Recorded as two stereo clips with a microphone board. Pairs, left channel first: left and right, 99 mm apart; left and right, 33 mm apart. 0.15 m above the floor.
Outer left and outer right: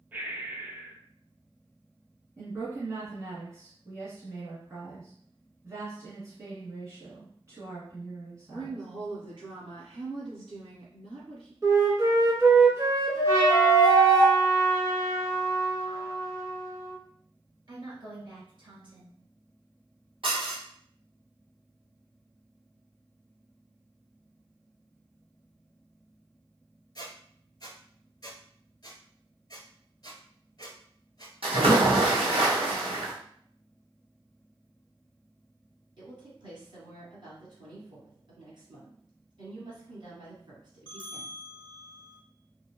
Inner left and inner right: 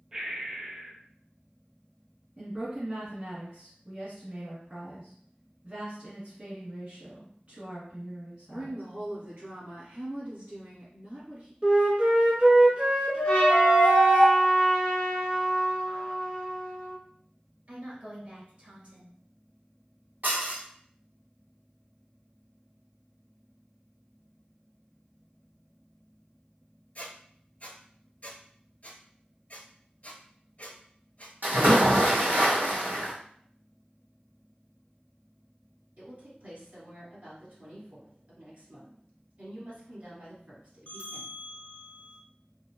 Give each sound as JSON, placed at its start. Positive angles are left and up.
{"t": 0.1, "sound": "breathing", "side_deg": -15, "distance_m": 0.5}
{"t": 2.4, "sound": "a woman speaking", "side_deg": -35, "distance_m": 1.3}
{"t": 8.5, "sound": "a woman speaking", "side_deg": -55, "distance_m": 1.9}
{"t": 11.6, "sound": "a flute", "side_deg": -30, "distance_m": 0.9}
{"t": 13.2, "sound": "a trumpet", "side_deg": 25, "distance_m": 1.4}
{"t": 17.7, "sound": "a woman speaking", "side_deg": -45, "distance_m": 1.7}
{"t": 20.2, "sound": "dishes clattering", "side_deg": -65, "distance_m": 1.9}
{"t": 26.9, "sound": "a squeak", "side_deg": 45, "distance_m": 0.6}
{"t": 31.4, "sound": "a splash", "side_deg": -70, "distance_m": 1.4}
{"t": 36.0, "sound": "a woman speaking", "side_deg": -50, "distance_m": 1.8}
{"t": 40.9, "sound": "a bell", "side_deg": 40, "distance_m": 0.9}